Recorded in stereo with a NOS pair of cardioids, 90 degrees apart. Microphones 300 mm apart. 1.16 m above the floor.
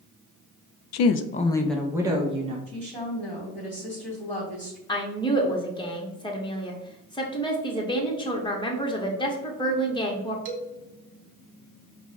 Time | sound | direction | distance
0.9 | a woman speaking | 65° left | 0.5 m
2.7 | a woman speaking | 5° left | 2.5 m
4.9 | a woman speaking | 15° left | 1.3 m
10.4 | a man speaking | 40° right | 1.5 m